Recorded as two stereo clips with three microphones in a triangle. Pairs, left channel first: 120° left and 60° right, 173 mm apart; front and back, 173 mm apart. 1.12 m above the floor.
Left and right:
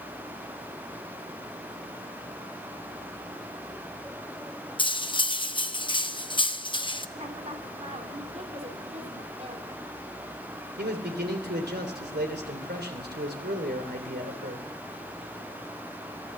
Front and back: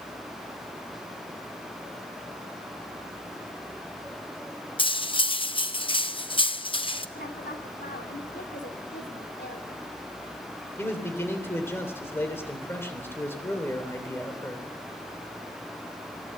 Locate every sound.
4.8 s cutlery clinking: 60° left, 0.7 m
7.2 s a woman speaking: 10° right, 3 m
10.8 s a man speaking: 75° right, 3.5 m